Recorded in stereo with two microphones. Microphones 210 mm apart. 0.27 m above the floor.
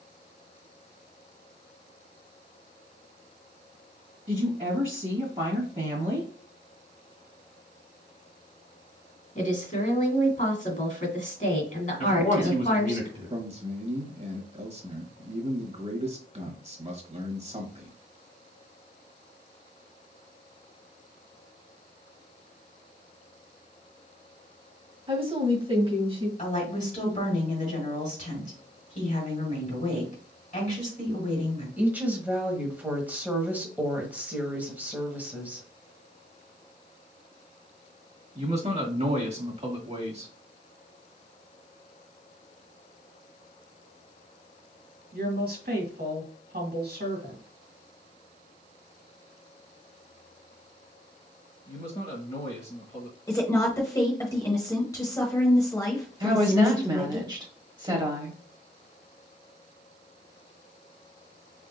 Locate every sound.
4.3 s a woman speaking: 35° right (ahead or behind), 1.4 m
9.3 s a woman speaking: 40° left (ahead or behind), 2 m
12.0 s a man speaking: 35° left (ahead or behind), 2 m
13.3 s a man speaking: 30° right (ahead or behind), 1.2 m
25.1 s a woman speaking: 25° right (ahead or behind), 1.7 m
26.4 s a woman speaking: 40° left (ahead or behind), 2.5 m
31.8 s a woman speaking: 10° right (ahead or behind), 1.2 m
38.4 s a man speaking: 30° right (ahead or behind), 1.6 m
45.1 s a woman speaking: 50° right (ahead or behind), 1.7 m
51.7 s a man speaking: 30° left (ahead or behind), 1.3 m
53.3 s a woman speaking: 15° left (ahead or behind), 0.9 m
56.2 s a woman speaking: 20° right (ahead or behind), 1.3 m